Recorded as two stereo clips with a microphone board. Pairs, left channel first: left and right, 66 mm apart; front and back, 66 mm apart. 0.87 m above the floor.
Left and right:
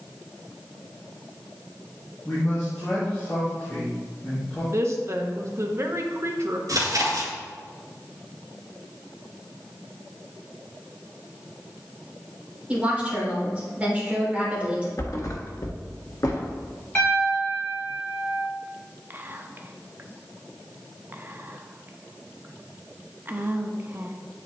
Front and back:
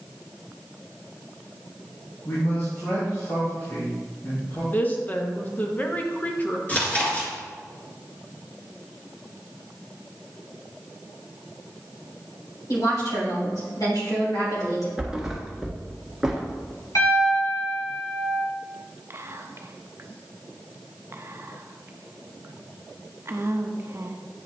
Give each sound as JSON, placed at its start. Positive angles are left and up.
{"t": 2.2, "sound": "a man speaking", "azimuth_deg": 20, "distance_m": 3.0}
{"t": 4.7, "sound": "a woman speaking", "azimuth_deg": -60, "distance_m": 0.9}
{"t": 6.7, "sound": "chewing", "azimuth_deg": -65, "distance_m": 2.5}
{"t": 12.7, "sound": "a woman speaking", "azimuth_deg": -20, "distance_m": 3.5}
{"t": 15.0, "sound": "a thud", "azimuth_deg": 100, "distance_m": 1.3}
{"t": 16.9, "sound": "a piano", "azimuth_deg": 20, "distance_m": 3.0}
{"t": 19.1, "sound": "whispering", "azimuth_deg": -140, "distance_m": 0.7}